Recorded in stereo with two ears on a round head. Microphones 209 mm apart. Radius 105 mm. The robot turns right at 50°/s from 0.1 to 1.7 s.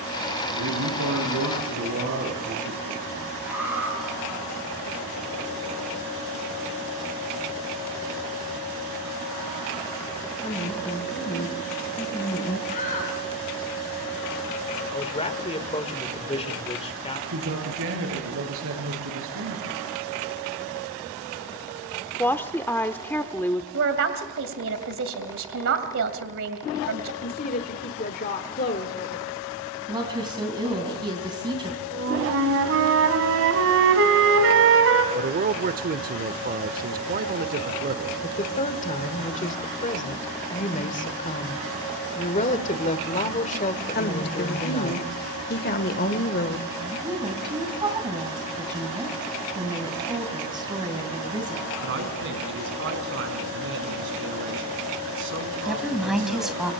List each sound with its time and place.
0.5 s a man speaking: 115° right, 6.5 m; by 3.3 s 55° right, 6.5 m
3.4 s an alarm: 5° right (ahead or behind), 7 m
10.4 s a woman speaking: 20° left (ahead or behind), 7.5 m
12.7 s a shout: 35° left (ahead or behind), 5 m
14.9 s a man speaking: 25° left (ahead or behind), 1.8 m
17.3 s a woman speaking: 60° right (ahead or behind), 6.5 m
22.2 s a woman speaking: 10° left (ahead or behind), 1.0 m
23.7 s a woman speaking: 55° right (ahead or behind), 2.5 m
27.2 s a woman speaking: 40° left (ahead or behind), 1.4 m
29.9 s a woman speaking: 20° right (ahead or behind), 3 m
31.9 s a flute: 60° right (ahead or behind), 2.5 m
35.1 s a man speaking: 40° right (ahead or behind), 1.0 m
38.2 s a woman speaking: 35° left (ahead or behind), 1.7 m
44.0 s a woman speaking: 45° left (ahead or behind), 1.4 m
46.8 s a woman speaking: 20° right (ahead or behind), 3 m
51.8 s a man speaking: 55° right (ahead or behind), 5.5 m
55.6 s a woman speaking: centre (ahead or behind), 2.5 m